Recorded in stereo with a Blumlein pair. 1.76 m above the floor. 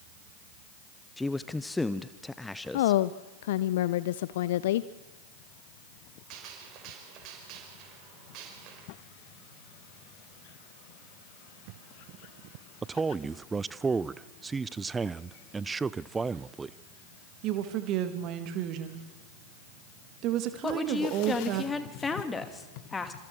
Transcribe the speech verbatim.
She was consumed to ashes. Oh, Connie murmured disappointedly. A tall youth rushed forward, seized his hand, and shook it violently. You will forgive my intrusion. There was a kind of What would you have done if you hadn't found us? Asked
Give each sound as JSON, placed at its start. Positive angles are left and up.
{"t": 1.2, "sound": "a man speaking", "azimuth_deg": 5, "distance_m": 0.8}
{"t": 2.7, "sound": "a woman speaking", "azimuth_deg": 55, "distance_m": 0.6}
{"t": 6.3, "sound": "a gunshot", "azimuth_deg": -40, "distance_m": 5.5}
{"t": 12.8, "sound": "a man speaking", "azimuth_deg": -15, "distance_m": 0.6}
{"t": 17.4, "sound": "a woman speaking", "azimuth_deg": -35, "distance_m": 3.0}
{"t": 20.6, "sound": "a woman speaking", "azimuth_deg": 15, "distance_m": 2.5}